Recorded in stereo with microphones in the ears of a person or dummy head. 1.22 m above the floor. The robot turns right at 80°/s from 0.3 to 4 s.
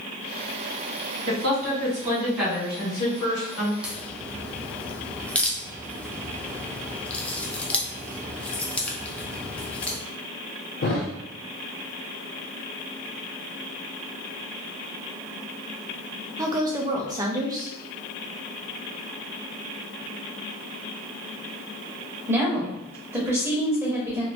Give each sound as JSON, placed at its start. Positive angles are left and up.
{"t": 1.3, "sound": "a woman speaking", "azimuth_deg": -90, "distance_m": 2.0}
{"t": 3.8, "sound": "a crack", "side_deg": -5, "distance_m": 0.5}
{"t": 10.8, "sound": "a thud", "side_deg": 45, "distance_m": 0.8}
{"t": 16.4, "sound": "a woman speaking", "side_deg": -20, "distance_m": 0.6}
{"t": 22.3, "sound": "a woman speaking", "side_deg": -10, "distance_m": 1.2}